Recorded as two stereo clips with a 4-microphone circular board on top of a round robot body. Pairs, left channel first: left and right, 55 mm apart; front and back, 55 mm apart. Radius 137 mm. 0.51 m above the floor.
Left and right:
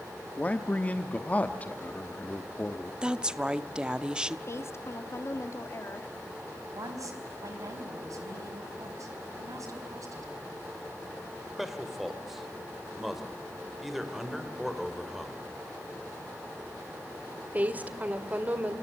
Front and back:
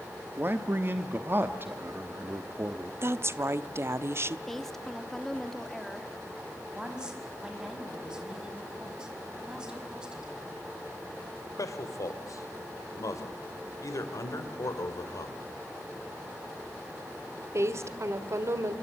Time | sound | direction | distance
0.4 | a man speaking | 145° left | 1.3 m
3.0 | a woman speaking | 160° right | 1.1 m
4.5 | a woman speaking | 80° left | 1.6 m
6.7 | a woman speaking | 105° right | 5 m
11.6 | a man speaking | 5° right | 3 m
17.5 | a woman speaking | 150° right | 2 m